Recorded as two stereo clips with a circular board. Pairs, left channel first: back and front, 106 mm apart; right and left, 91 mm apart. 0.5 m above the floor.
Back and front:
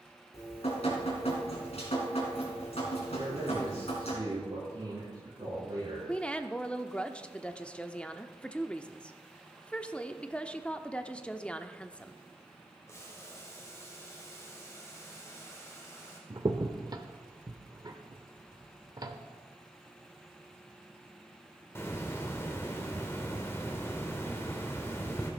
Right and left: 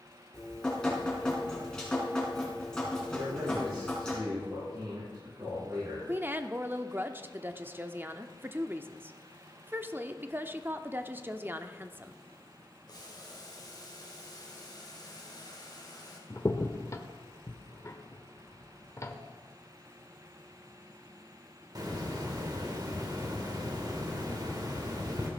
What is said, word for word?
Queen Anne bore a little grudge to the Duchess Josiana for two reasons. Firstly, because she thought the Duchess Josiana handsome.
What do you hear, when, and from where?
0.3 s dripping: 170° right, 4.5 m
3.1 s a man speaking: 45° left, 6.5 m
6.1 s a woman speaking: 115° left, 0.7 m
12.9 s boiling: 125° right, 2.5 m
16.3 s a crack: 40° right, 1.0 m
21.8 s a hiss: 120° left, 1.9 m